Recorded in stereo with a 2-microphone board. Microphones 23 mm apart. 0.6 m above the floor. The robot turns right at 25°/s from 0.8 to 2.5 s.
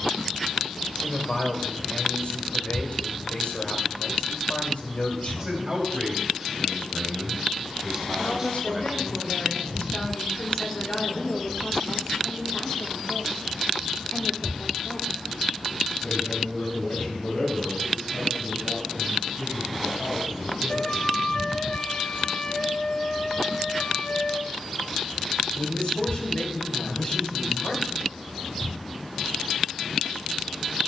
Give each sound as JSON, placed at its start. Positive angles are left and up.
{"t": 1.0, "sound": "a man speaking", "azimuth_deg": 35, "distance_m": 2.0}
{"t": 5.3, "sound": "a man speaking", "side_deg": -35, "distance_m": 4.0}
{"t": 8.2, "sound": "a woman speaking", "side_deg": 65, "distance_m": 2.5}
{"t": 11.0, "sound": "a woman speaking", "side_deg": 30, "distance_m": 1.3}
{"t": 16.0, "sound": "a man speaking", "side_deg": 70, "distance_m": 4.0}
{"t": 20.7, "sound": "a flute", "side_deg": 35, "distance_m": 0.7}
{"t": 25.6, "sound": "a man speaking", "side_deg": 40, "distance_m": 3.0}